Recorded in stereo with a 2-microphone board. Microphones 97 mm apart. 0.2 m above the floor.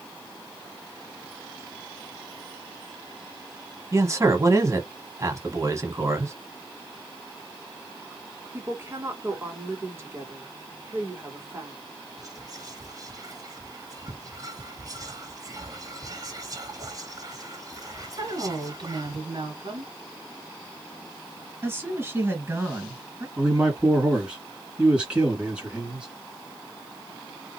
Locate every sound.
3.9 s a man speaking: 30° right (ahead or behind), 1.2 m
8.5 s a woman speaking: 25° right (ahead or behind), 2 m
12.2 s whispering: 40° right (ahead or behind), 1.4 m
18.2 s a woman speaking: 55° right (ahead or behind), 1.8 m
21.6 s a woman speaking: 25° right (ahead or behind), 2.5 m
23.4 s a man speaking: 10° right (ahead or behind), 2 m